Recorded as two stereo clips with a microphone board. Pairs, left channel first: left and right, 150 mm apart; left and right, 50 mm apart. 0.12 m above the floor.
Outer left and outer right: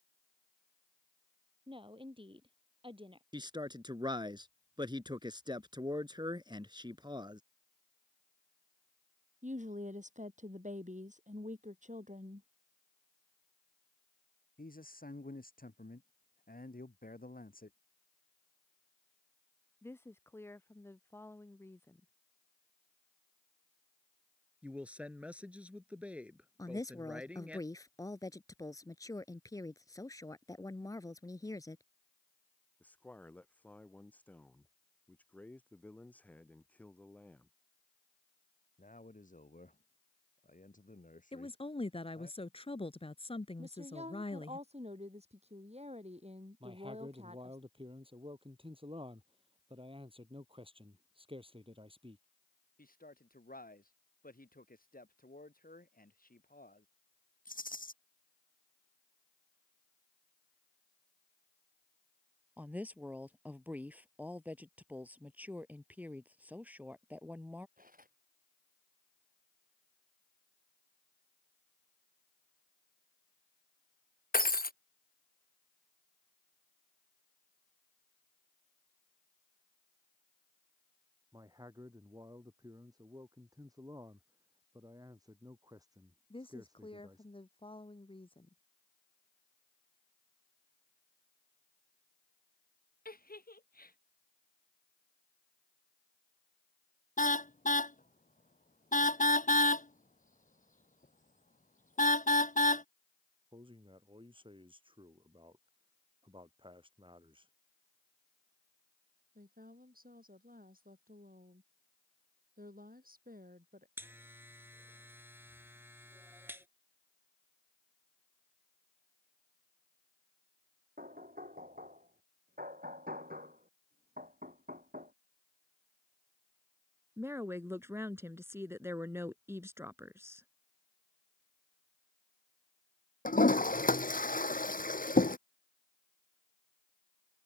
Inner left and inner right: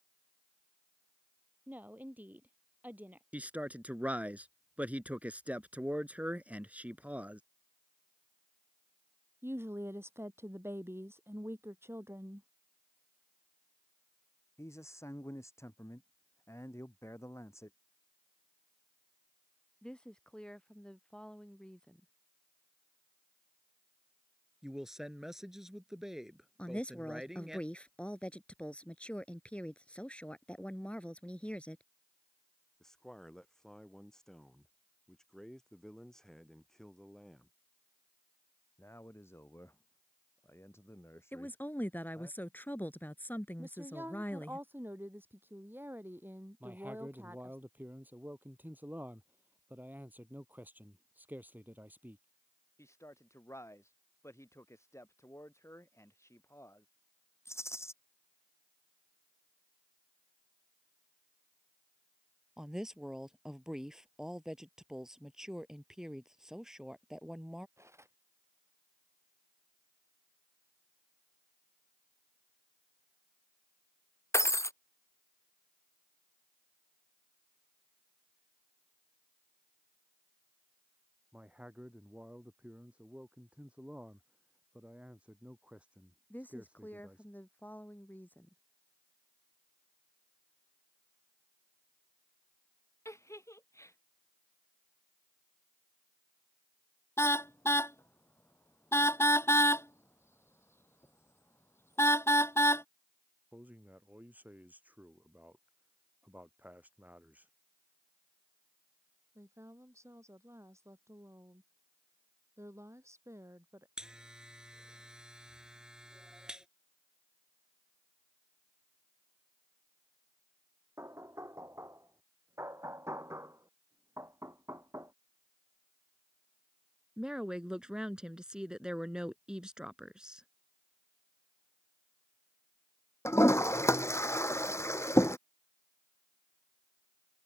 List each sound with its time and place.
1.7 s a woman speaking: 35° right (ahead or behind)
3.3 s a man speaking: 30° right (ahead or behind)
9.4 s a woman speaking: 55° right (ahead or behind)
14.6 s a man speaking: 70° left (ahead or behind)
19.8 s a woman speaking: 15° left (ahead or behind)
24.6 s a man speaking: 10° right (ahead or behind)
26.6 s a woman speaking: 25° left (ahead or behind)
32.8 s a man speaking: 10° left (ahead or behind)
38.8 s a man speaking: 60° left (ahead or behind)
41.3 s a woman speaking: 40° left (ahead or behind)
43.6 s a woman speaking: 45° right (ahead or behind)
46.6 s a man speaking: 35° right (ahead or behind)
52.8 s a man speaking: 70° left (ahead or behind)
57.5 s a rattle: 65° left (ahead or behind)
62.6 s a woman speaking: 10° right (ahead or behind)
67.8 s cutlery clinking: 70° right (ahead or behind)
74.3 s breaking glass: 75° left (ahead or behind)
81.3 s a man speaking: 25° right (ahead or behind)
86.3 s a woman speaking: 35° left (ahead or behind)
93.0 s a giggle: 80° left
97.2 s a car horn: 60° left (ahead or behind)
103.5 s a man speaking: 35° right (ahead or behind)
109.3 s a woman speaking: 75° right (ahead or behind)
114.0 s a buzzer: 15° right (ahead or behind)
121.0 s knocking: 75° right (ahead or behind)
127.2 s a woman speaking: 15° right (ahead or behind)
133.2 s a toilet flushing: 65° left (ahead or behind)